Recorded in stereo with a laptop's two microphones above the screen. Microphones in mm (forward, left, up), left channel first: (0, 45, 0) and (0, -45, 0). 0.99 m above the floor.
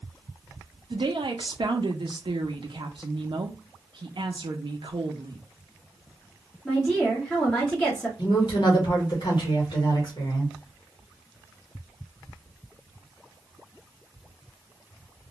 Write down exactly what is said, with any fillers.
The day I expounded this theory to Captain Nemo, he answered me coldly. My dear, how am I to get so... He moved to another part of the country after that experience.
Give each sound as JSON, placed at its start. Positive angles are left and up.
{"t": 0.9, "sound": "a woman speaking", "side_deg": -70, "distance_m": 0.5}
{"t": 6.7, "sound": "a woman speaking", "side_deg": 10, "distance_m": 0.7}
{"t": 8.2, "sound": "a woman speaking", "side_deg": 60, "distance_m": 1.4}